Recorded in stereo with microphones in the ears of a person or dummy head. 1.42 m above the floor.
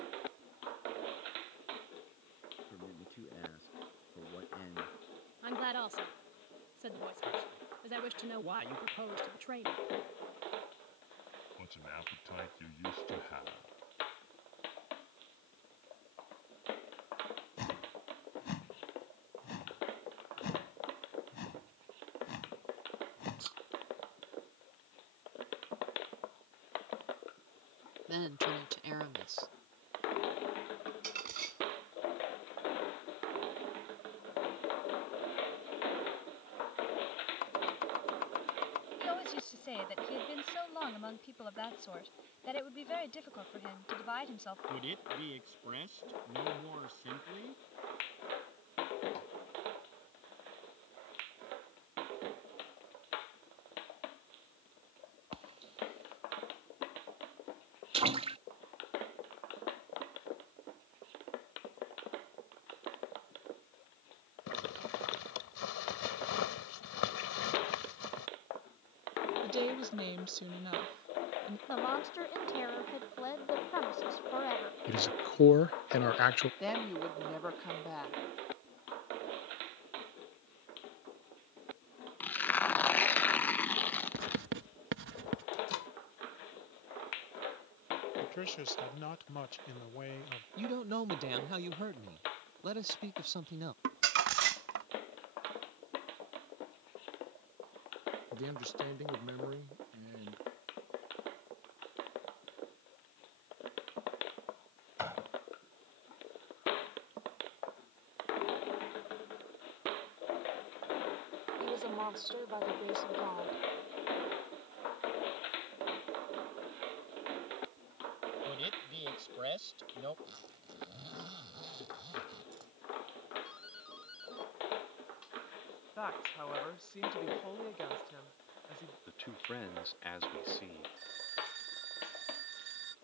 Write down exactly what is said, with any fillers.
Permit me to ask, for what end? I'm glad also, said the voice person, as I wish to know why you propose to betray me. What's an appetite you used to have? Then turning to Aramis. He always used to say that he had been so long among people of that sort that it would be very difficult for him to divide himself. Could it be expressed no more simply? The day was named soon enough. And the monster in terror had fled the premises forever. It is a core in our actual... Then you would never come back. Patricius had not much in the way of... You don't know, madame, how you hurt me. Let us speak of something else. The understanding of memory and... He was a monster by the grace of God. Could it be expressed? Nope. Facts, however, seemed to be wholly against him, as he... The two friends, as we see...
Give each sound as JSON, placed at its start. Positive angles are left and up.
{"t": 2.7, "sound": "a man speaking", "side_deg": 20}
{"t": 5.4, "sound": "a woman speaking", "side_deg": -45}
{"t": 11.6, "sound": "a man speaking", "side_deg": 70}
{"t": 17.6, "sound": "a whoosh", "side_deg": 65}
{"t": 23.4, "sound": "a thud", "side_deg": -75}
{"t": 28.1, "sound": "a woman speaking", "side_deg": -80}
{"t": 30.9, "sound": "crumpling", "side_deg": -50}
{"t": 37.4, "sound": "chopping", "side_deg": 50}
{"t": 39.0, "sound": "a woman speaking", "side_deg": 5}
{"t": 44.7, "sound": "a man speaking", "side_deg": -35}
{"t": 49.1, "sound": "tapping", "side_deg": 30}
{"t": 55.3, "sound": "a splash", "side_deg": -25}
{"t": 64.5, "sound": "a zipper", "side_deg": 85}
{"t": 69.4, "sound": "a woman speaking", "side_deg": -30}
{"t": 71.7, "sound": "a woman speaking", "side_deg": 20}
{"t": 74.9, "sound": "a man speaking", "side_deg": 55}
{"t": 76.6, "sound": "a woman speaking", "side_deg": 5}
{"t": 82.2, "sound": "tearing paper", "side_deg": 15}
{"t": 84.1, "sound": "writing", "side_deg": -55}
{"t": 85.5, "sound": "a microwave", "side_deg": 85}
{"t": 88.2, "sound": "a man speaking", "side_deg": 40}
{"t": 90.6, "sound": "a man speaking", "side_deg": -50}
{"t": 93.8, "sound": "crumpling", "side_deg": -60}
{"t": 98.3, "sound": "a man speaking", "side_deg": -70}
{"t": 105.0, "sound": "a gunshot", "side_deg": -10}
{"t": 111.6, "sound": "a woman speaking", "side_deg": -20}
{"t": 118.5, "sound": "a man speaking", "side_deg": -35}
{"t": 120.2, "sound": "a zipper", "side_deg": -30}
{"t": 123.5, "sound": "a doorbell", "side_deg": 0}
{"t": 126.0, "sound": "a woman speaking", "side_deg": 5}
{"t": 129.1, "sound": "a man speaking", "side_deg": 5}
{"t": 131.0, "sound": "a phone ringing", "side_deg": -70}